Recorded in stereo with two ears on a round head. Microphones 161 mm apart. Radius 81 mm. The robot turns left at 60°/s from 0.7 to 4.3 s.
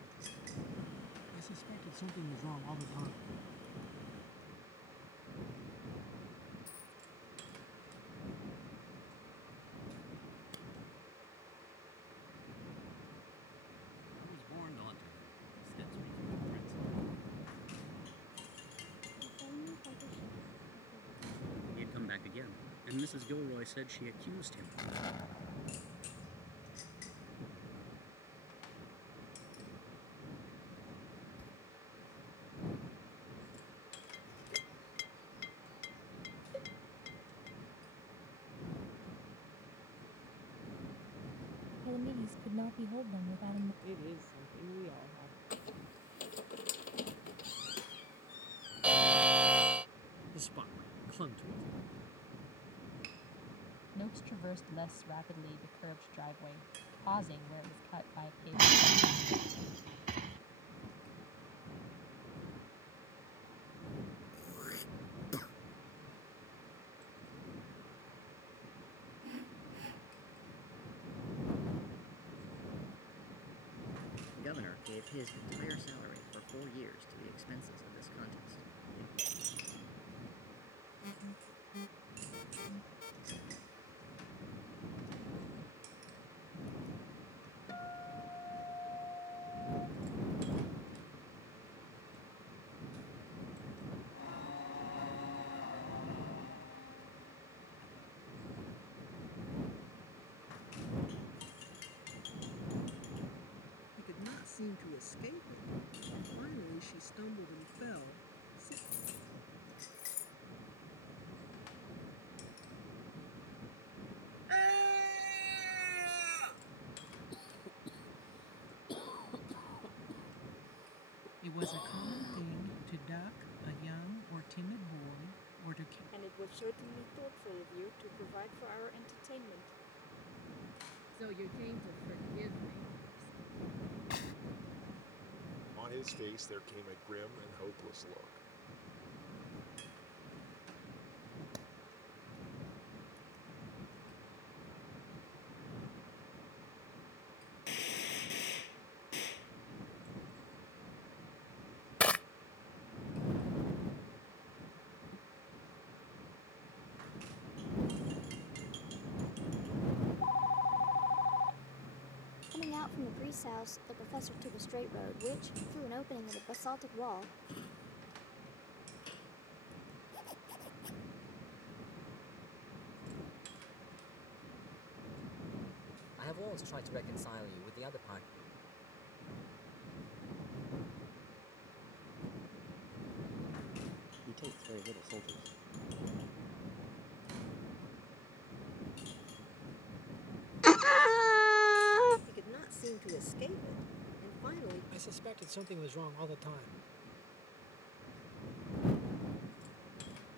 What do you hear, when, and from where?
1.3 s a man speaking: 85° left; by 3.3 s 35° right
6.7 s a dropped coin: 50° left (ahead or behind)
10.5 s a clap: 20° right (ahead or behind)
14.2 s a man speaking: 70° left (ahead or behind)
19.2 s a woman speaking: 30° left (ahead or behind)
21.8 s a man speaking: 65° right (ahead or behind)
24.8 s an explosion: 25° left (ahead or behind)
31.4 s a door slam: 10° left (ahead or behind)
34.1 s a clink: 60° left (ahead or behind)
36.5 s a cowbell: 5° right (ahead or behind)
41.9 s a woman speaking: 45° right (ahead or behind)
43.8 s a woman speaking: 30° right (ahead or behind)
45.5 s a squeak: 50° left (ahead or behind)
48.8 s a buzzer: 10° right (ahead or behind)
50.3 s a man speaking: 35° right (ahead or behind)
54.0 s a woman speaking: 30° left (ahead or behind)
58.5 s breaking glass: 45° right (ahead or behind)
64.3 s throat clearing: 20° left (ahead or behind)
69.2 s sawing: 70° right (ahead or behind)
74.4 s a man speaking: 45° left (ahead or behind)
79.2 s breaking glass: 45° right (ahead or behind)
81.0 s an alarm: 55° left (ahead or behind)
87.7 s a guitar: 20° left (ahead or behind)
94.0 s singing: 70° left (ahead or behind)
104.0 s a woman speaking: 80° left
108.8 s keys jangling: 55° left (ahead or behind)
114.5 s a scream: 70° right (ahead or behind)
117.3 s a cough: 25° left (ahead or behind)
121.4 s a woman speaking: 60° left (ahead or behind)
126.1 s a woman speaking: 35° left (ahead or behind)
131.1 s a woman speaking: 60° right (ahead or behind)
134.1 s a gunshot: 65° left (ahead or behind)
135.8 s a man speaking: 20° right (ahead or behind)
141.6 s a clap: 20° right (ahead or behind)
147.7 s a gunshot: 65° left (ahead or behind)
152.0 s crushing: 10° left (ahead or behind)
155.1 s a thud: 60° left (ahead or behind)
160.1 s a phone ringing: 50° left (ahead or behind)
162.5 s a woman speaking: 20° left (ahead or behind)
167.4 s a drawer: 30° left (ahead or behind)
170.1 s a zipper: 25° left (ahead or behind)
176.2 s a man speaking: 20° left (ahead or behind)
184.3 s a man speaking: 25° right (ahead or behind)
190.6 s a scream: 5° left (ahead or behind)
192.3 s a woman speaking: 45° left (ahead or behind)
194.9 s a man speaking: 35° right (ahead or behind)